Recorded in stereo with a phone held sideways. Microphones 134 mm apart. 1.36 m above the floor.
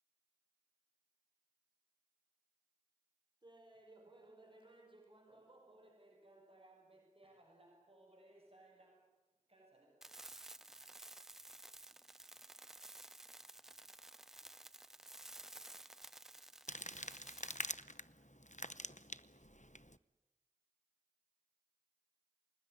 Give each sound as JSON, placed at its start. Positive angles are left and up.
{"t": 3.4, "sound": "laughter", "side_deg": -35, "distance_m": 4.5}
{"t": 10.0, "sound": "frying", "side_deg": -5, "distance_m": 0.6}
{"t": 16.7, "sound": "crumpling", "side_deg": 65, "distance_m": 0.7}